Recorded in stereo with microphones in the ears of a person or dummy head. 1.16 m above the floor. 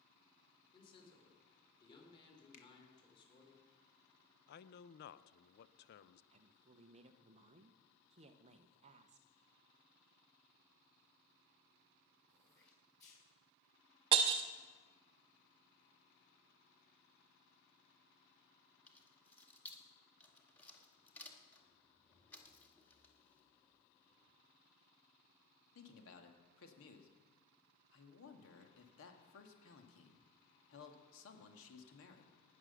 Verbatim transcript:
Insensibly, the young man drew nigh to the swarthy. I know not on what terms. Have you fully made up your mind? He at length asked. Thinking about it, Chris mused. I wonder if that first palanquin held someone she's to marry.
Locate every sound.
0.7 s a man speaking: 25° left (ahead or behind), 3 m
2.5 s a finger snap: 40° left (ahead or behind), 1.7 m
4.5 s a man speaking: 55° left (ahead or behind), 0.6 m
6.3 s a woman speaking: 30° right (ahead or behind), 0.7 m
12.3 s throat clearing: 15° left (ahead or behind), 4.5 m
14.1 s breaking glass: 30° right (ahead or behind), 0.7 m
18.9 s keys jangling: 5° left (ahead or behind), 1.7 m
25.8 s a man speaking: 75° left (ahead or behind), 1.8 m